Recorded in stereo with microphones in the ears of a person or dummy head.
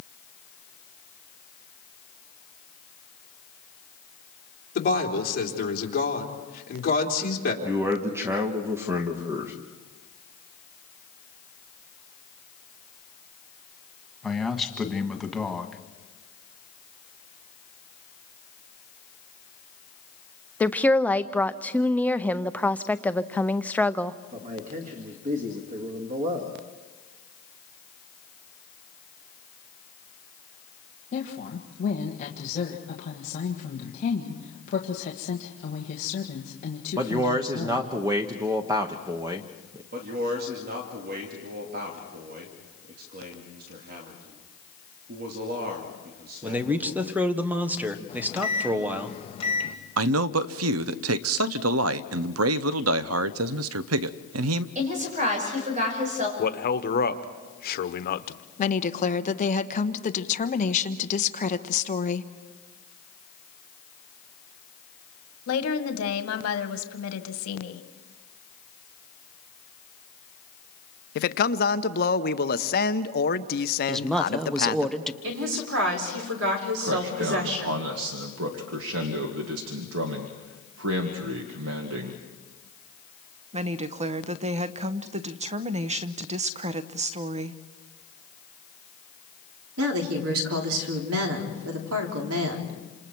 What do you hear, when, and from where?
4.8 s a woman speaking: 40° left (ahead or behind), 3.5 m
7.6 s a man speaking: 20° right (ahead or behind), 1.6 m
14.2 s a man speaking: 5° left (ahead or behind), 1.7 m
20.6 s a woman speaking: 15° left (ahead or behind), 0.6 m
24.3 s a man speaking: 35° right (ahead or behind), 1.9 m
31.1 s a woman speaking: 30° left (ahead or behind), 1.7 m
37.0 s a man speaking: 10° right (ahead or behind), 0.8 m
39.9 s a man speaking: 60° right (ahead or behind), 2.5 m
46.4 s a man speaking: 15° right (ahead or behind), 1.3 m
48.1 s a microwave: 25° left (ahead or behind), 1.5 m
50.0 s a man speaking: 80° right, 0.7 m
54.8 s a woman speaking: 50° right (ahead or behind), 6 m
56.4 s a man speaking: 55° left (ahead or behind), 1.0 m
58.6 s a woman speaking: 35° left (ahead or behind), 1.1 m
65.5 s a woman speaking: 80° left, 1.7 m
71.2 s a man speaking: 55° left (ahead or behind), 0.7 m
73.9 s a woman speaking: 5° right (ahead or behind), 0.9 m
75.2 s a woman speaking: 65° right (ahead or behind), 4 m
76.8 s a man speaking: 65° right (ahead or behind), 1.7 m
83.5 s a woman speaking: 25° right (ahead or behind), 0.8 m
89.8 s a woman speaking: 80° right, 3.5 m